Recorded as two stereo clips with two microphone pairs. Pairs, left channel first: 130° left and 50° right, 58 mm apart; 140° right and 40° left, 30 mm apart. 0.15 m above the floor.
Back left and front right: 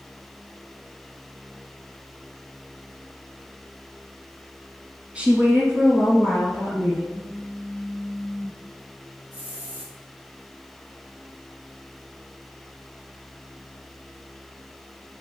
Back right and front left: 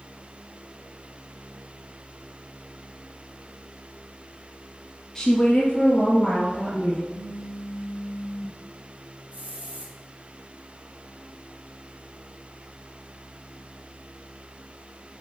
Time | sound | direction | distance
5.2 | a woman speaking | 90° right | 1.1 m
7.1 | a phone buzzing | 65° left | 1.2 m
9.3 | a hiss | 5° left | 2.5 m